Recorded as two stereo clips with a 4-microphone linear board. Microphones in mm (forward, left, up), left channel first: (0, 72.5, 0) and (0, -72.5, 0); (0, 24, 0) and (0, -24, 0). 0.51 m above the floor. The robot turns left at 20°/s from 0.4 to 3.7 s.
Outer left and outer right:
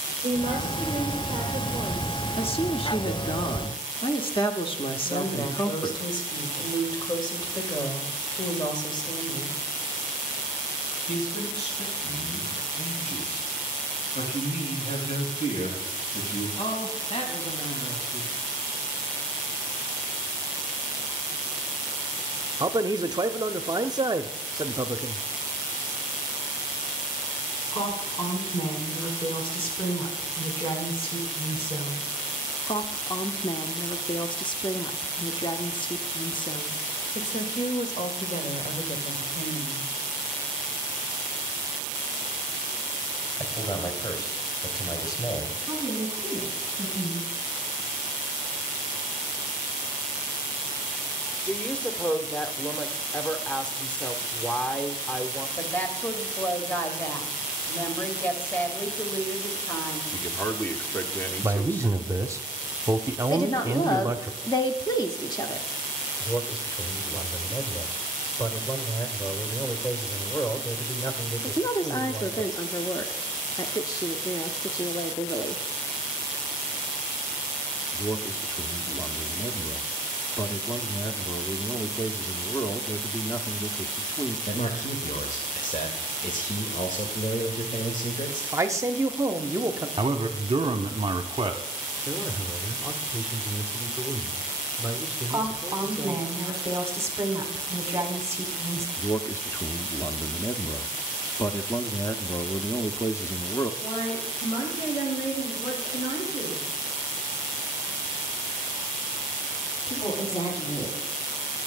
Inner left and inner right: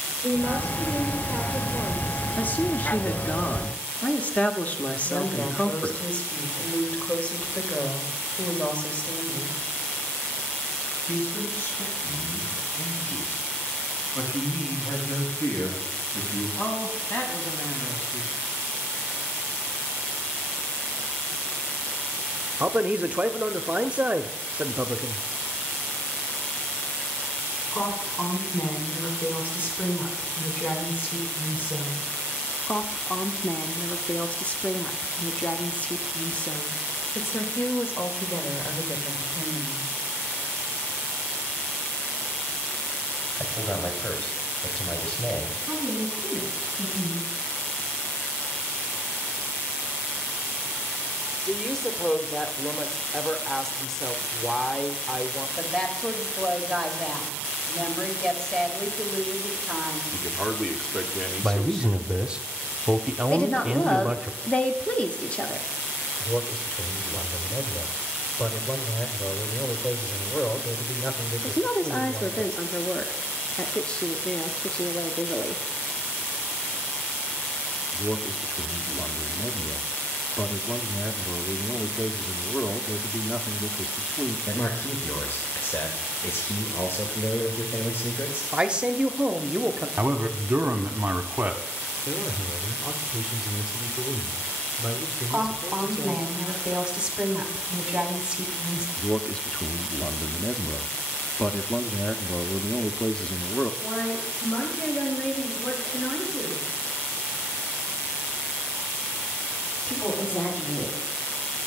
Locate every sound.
0.2 s a woman speaking: 110° right, 2 m; by 2.2 s 150° right, 2 m
2.4 s a woman speaking: 40° left (ahead or behind), 1.1 m; by 6.0 s 35° left (ahead or behind), 1.1 m
5.0 s a woman speaking: 30° left (ahead or behind), 2.5 m
11.1 s a man speaking: 55° left (ahead or behind), 5.5 m
16.6 s a man speaking: 45° left (ahead or behind), 3 m
22.6 s a man speaking: 25° right (ahead or behind), 0.7 m
27.7 s a woman speaking: 35° left (ahead or behind), 4.5 m
32.7 s a woman speaking: 30° left (ahead or behind), 0.9 m
37.1 s a woman speaking: 55° left (ahead or behind), 1.8 m
43.4 s a man speaking: 30° left (ahead or behind), 2.5 m
45.7 s a woman speaking: 15° right (ahead or behind), 4.5 m
51.5 s a woman speaking: 10° left (ahead or behind), 1.0 m
55.6 s a woman speaking: 15° left (ahead or behind), 1.8 m
60.1 s a man speaking: 10° left (ahead or behind), 1.2 m
61.4 s a man speaking: 20° right (ahead or behind), 0.8 m
63.3 s a woman speaking: 25° left (ahead or behind), 1.2 m
66.2 s a man speaking: 20° left (ahead or behind), 1.5 m
71.4 s a woman speaking: 25° left (ahead or behind), 0.8 m
77.9 s a man speaking: 20° left (ahead or behind), 0.9 m
84.5 s a man speaking: 60° left (ahead or behind), 1.7 m
88.5 s a man speaking: 20° right (ahead or behind), 0.9 m
90.0 s a man speaking: 40° right (ahead or behind), 0.9 m
92.0 s a man speaking: 10° right (ahead or behind), 1.2 m
95.3 s a woman speaking: 20° right (ahead or behind), 1.9 m
99.0 s a man speaking: 20° left (ahead or behind), 0.6 m
103.8 s a woman speaking: 35° left (ahead or behind), 7.5 m
109.9 s a woman speaking: 45° left (ahead or behind), 4.5 m